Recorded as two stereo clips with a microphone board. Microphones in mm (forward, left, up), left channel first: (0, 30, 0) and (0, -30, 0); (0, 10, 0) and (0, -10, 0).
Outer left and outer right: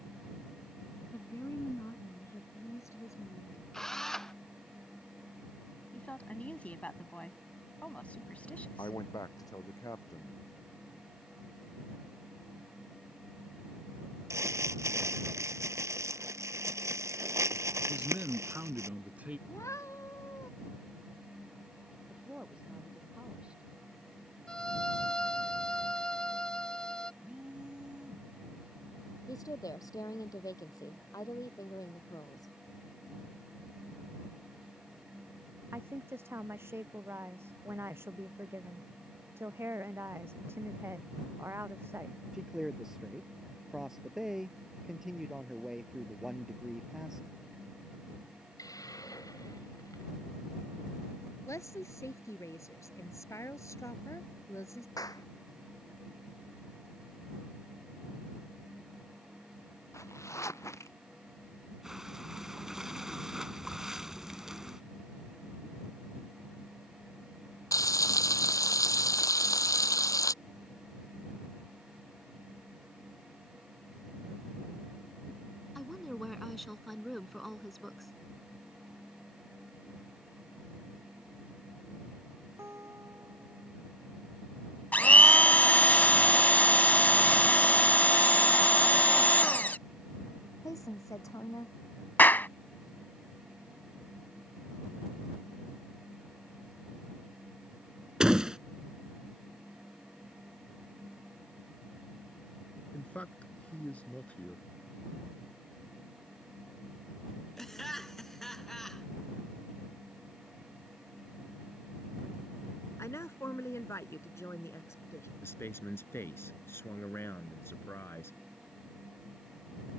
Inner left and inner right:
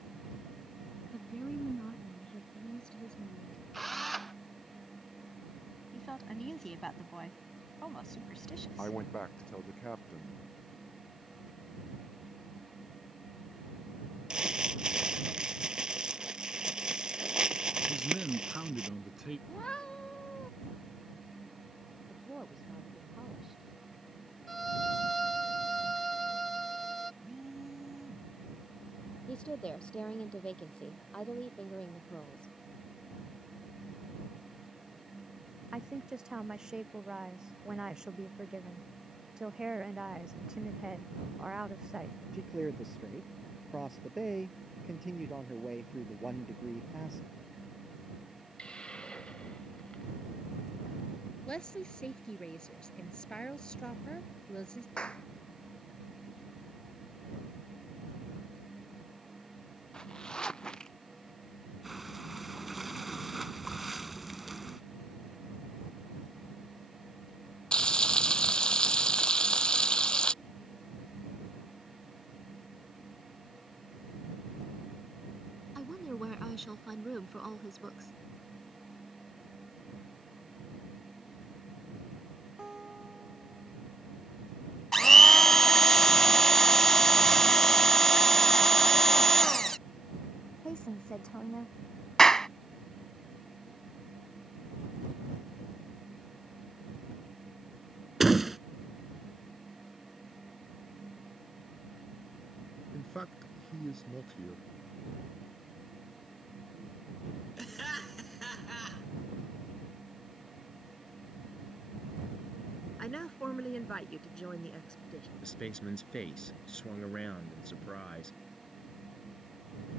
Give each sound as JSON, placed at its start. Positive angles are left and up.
{"t": 1.1, "sound": "a woman speaking", "side_deg": 40}
{"t": 3.7, "sound": "a drill", "side_deg": 10}
{"t": 5.9, "sound": "a woman speaking", "side_deg": 25}
{"t": 8.8, "sound": "a man speaking", "side_deg": 85}
{"t": 14.3, "sound": "crumpling", "side_deg": -55}
{"t": 17.9, "sound": "a man speaking", "side_deg": -25}
{"t": 19.5, "sound": "a cat meowing", "side_deg": 55}
{"t": 22.1, "sound": "a woman speaking", "side_deg": -20}
{"t": 24.5, "sound": "a violin", "side_deg": 15}
{"t": 27.2, "sound": "a phone buzzing", "side_deg": -15}
{"t": 29.3, "sound": "a woman speaking", "side_deg": 80}
{"t": 35.7, "sound": "a woman speaking", "side_deg": -40}
{"t": 42.3, "sound": "a man speaking", "side_deg": -5}
{"t": 48.6, "sound": "a hiss", "side_deg": 70}
{"t": 51.5, "sound": "a woman speaking", "side_deg": 55}
{"t": 55.0, "sound": "a clap", "side_deg": 85}
{"t": 59.9, "sound": "a zipper", "side_deg": 55}
{"t": 61.8, "sound": "breathing", "side_deg": -5}
{"t": 67.7, "sound": "frying", "side_deg": 70}
{"t": 75.8, "sound": "a woman speaking", "side_deg": 5}
{"t": 82.6, "sound": "a guitar", "side_deg": -50}
{"t": 84.9, "sound": "a blender", "side_deg": 30}
{"t": 90.6, "sound": "a woman speaking", "side_deg": 60}
{"t": 92.2, "sound": "a clap", "side_deg": 35}
{"t": 98.2, "sound": "a door slam", "side_deg": -10}
{"t": 102.9, "sound": "a man speaking", "side_deg": 20}
{"t": 107.6, "sound": "laughter", "side_deg": 10}
{"t": 113.0, "sound": "a woman speaking", "side_deg": 50}
{"t": 115.4, "sound": "a man speaking", "side_deg": 40}